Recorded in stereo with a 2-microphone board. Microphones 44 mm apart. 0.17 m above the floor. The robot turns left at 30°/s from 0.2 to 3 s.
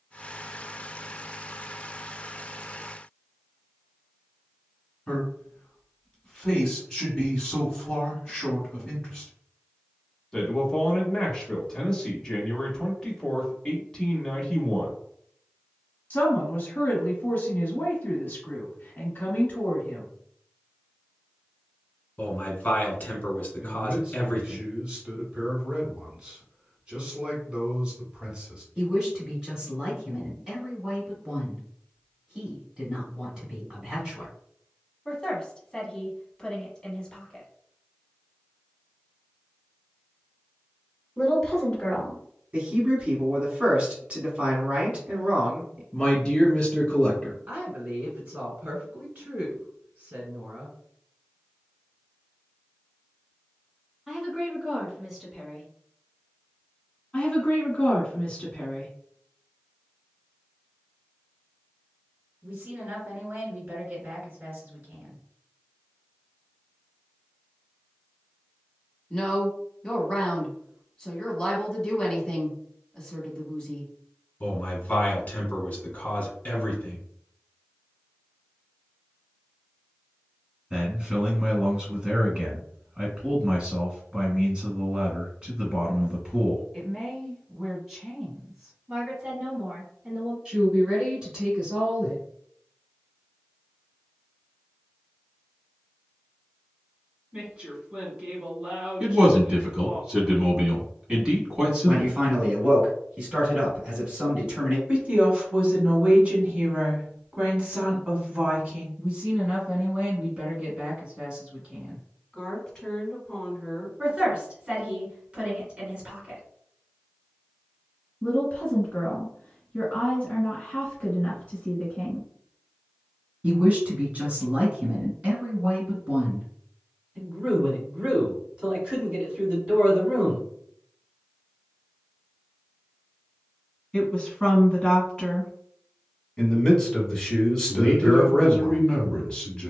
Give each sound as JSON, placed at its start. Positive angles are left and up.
{"t": 5.1, "sound": "a man speaking", "side_deg": 10, "distance_m": 1.4}
{"t": 10.3, "sound": "a man speaking", "side_deg": 15, "distance_m": 1.1}
{"t": 16.1, "sound": "a woman speaking", "side_deg": 40, "distance_m": 1.2}
{"t": 22.2, "sound": "a man speaking", "side_deg": 40, "distance_m": 1.3}
{"t": 23.6, "sound": "a man speaking", "side_deg": -15, "distance_m": 1.2}
{"t": 28.8, "sound": "a woman speaking", "side_deg": -15, "distance_m": 1.6}
{"t": 35.0, "sound": "a woman speaking", "side_deg": 20, "distance_m": 1.0}
{"t": 41.2, "sound": "a woman speaking", "side_deg": 10, "distance_m": 1.2}
{"t": 42.5, "sound": "a man speaking", "side_deg": -30, "distance_m": 1.6}
{"t": 45.9, "sound": "a man speaking", "side_deg": 15, "distance_m": 1.8}
{"t": 47.5, "sound": "a woman speaking", "side_deg": -35, "distance_m": 1.4}
{"t": 54.1, "sound": "a woman speaking", "side_deg": -5, "distance_m": 1.3}
{"t": 57.1, "sound": "a woman speaking", "side_deg": 30, "distance_m": 1.4}
{"t": 62.4, "sound": "a woman speaking", "side_deg": -40, "distance_m": 1.3}
{"t": 69.1, "sound": "a woman speaking", "side_deg": 15, "distance_m": 1.0}
{"t": 74.4, "sound": "a man speaking", "side_deg": 40, "distance_m": 1.3}
{"t": 80.7, "sound": "a man speaking", "side_deg": -20, "distance_m": 1.7}
{"t": 86.7, "sound": "a woman speaking", "side_deg": -5, "distance_m": 1.1}
{"t": 88.9, "sound": "a woman speaking", "side_deg": -25, "distance_m": 1.2}
{"t": 90.5, "sound": "a woman speaking", "side_deg": -15, "distance_m": 1.6}
{"t": 97.3, "sound": "a woman speaking", "side_deg": -25, "distance_m": 1.8}
{"t": 99.0, "sound": "a man speaking", "side_deg": -20, "distance_m": 1.1}
{"t": 101.8, "sound": "a man speaking", "side_deg": -20, "distance_m": 1.5}
{"t": 104.9, "sound": "a woman speaking", "side_deg": -25, "distance_m": 1.4}
{"t": 109.0, "sound": "a woman speaking", "side_deg": -20, "distance_m": 1.9}
{"t": 112.3, "sound": "a woman speaking", "side_deg": 20, "distance_m": 1.2}
{"t": 114.0, "sound": "a woman speaking", "side_deg": -25, "distance_m": 1.8}
{"t": 118.2, "sound": "a woman speaking", "side_deg": 30, "distance_m": 1.8}
{"t": 123.4, "sound": "a woman speaking", "side_deg": -30, "distance_m": 1.9}
{"t": 127.2, "sound": "a man speaking", "side_deg": -25, "distance_m": 1.8}
{"t": 133.9, "sound": "a woman speaking", "side_deg": 15, "distance_m": 1.7}
{"t": 136.4, "sound": "a man speaking", "side_deg": 15, "distance_m": 1.1}
{"t": 137.7, "sound": "a man speaking", "side_deg": 20, "distance_m": 1.5}